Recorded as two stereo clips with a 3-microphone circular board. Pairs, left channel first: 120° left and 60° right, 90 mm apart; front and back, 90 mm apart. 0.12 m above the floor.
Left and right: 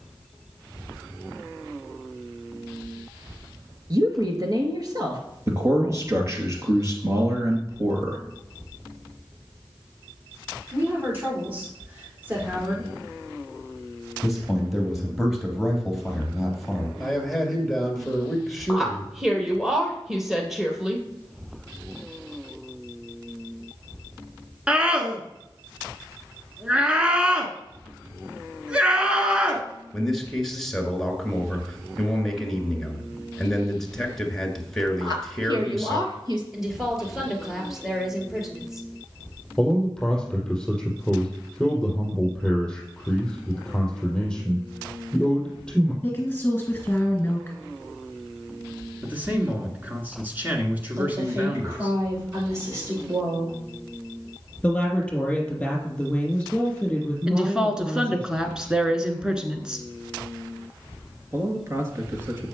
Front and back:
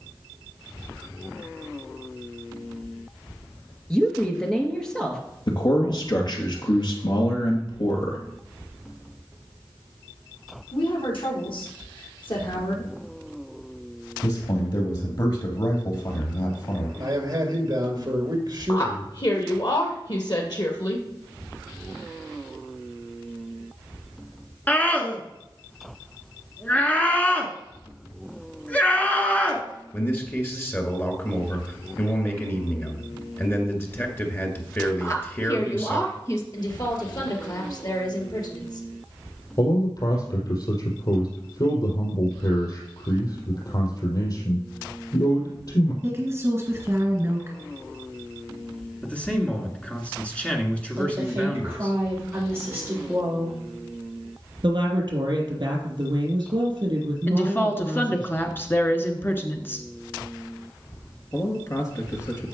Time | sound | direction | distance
3.9 | a woman speaking | 80° right | 2.0 m
5.5 | a man speaking | 10° right | 2.5 m
10.7 | a woman speaking | 10° left | 5 m
14.2 | a man speaking | 30° left | 3 m
17.0 | a man speaking | 150° right | 2.5 m
18.7 | a woman speaking | 25° left | 2.5 m
24.7 | a scream | 10° right | 1.4 m
29.9 | a man speaking | 40° left | 1.8 m
35.0 | a woman speaking | 45° right | 1.9 m
36.5 | a woman speaking | 25° left | 2.5 m
39.6 | a man speaking | 40° left | 4.5 m
46.0 | a woman speaking | 160° left | 1.5 m
49.0 | a man speaking | 40° right | 1.7 m
51.0 | a woman speaking | 115° right | 5 m
54.6 | a woman speaking | 165° right | 2.5 m
57.3 | a woman speaking | 10° left | 1.1 m
61.3 | a man speaking | 25° right | 1.8 m